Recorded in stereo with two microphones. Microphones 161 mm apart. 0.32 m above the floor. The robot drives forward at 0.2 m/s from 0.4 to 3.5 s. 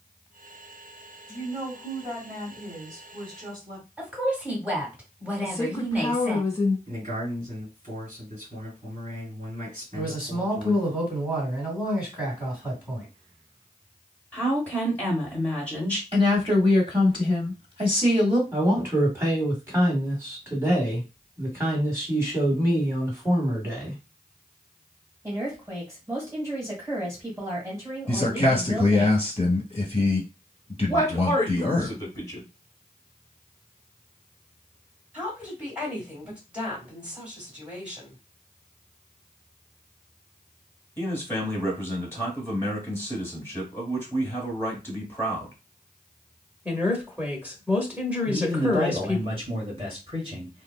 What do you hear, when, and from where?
1.3 s a woman speaking: 20° right (ahead or behind), 1.9 m; by 3.9 s 15° right (ahead or behind), 2 m
4.0 s a woman speaking: 10° right (ahead or behind), 1.8 m
5.4 s a woman speaking: 20° left (ahead or behind), 0.9 m
6.9 s a man speaking: 45° right (ahead or behind), 1.7 m
9.9 s a man speaking: 10° right (ahead or behind), 2.0 m
14.3 s a woman speaking: 10° left (ahead or behind), 1.4 m
16.1 s a woman speaking: 35° right (ahead or behind), 1.4 m
18.5 s a man speaking: 15° right (ahead or behind), 1.6 m
25.2 s a woman speaking: 20° right (ahead or behind), 1.4 m
28.1 s a man speaking: 30° left (ahead or behind), 1.6 m
30.9 s a man speaking: 20° left (ahead or behind), 1.2 m
35.1 s a woman speaking: 5° right (ahead or behind), 1.9 m
41.0 s a man speaking: 15° left (ahead or behind), 1.1 m
46.6 s a woman speaking: 10° right (ahead or behind), 0.8 m
48.3 s a man speaking: 35° right (ahead or behind), 1.3 m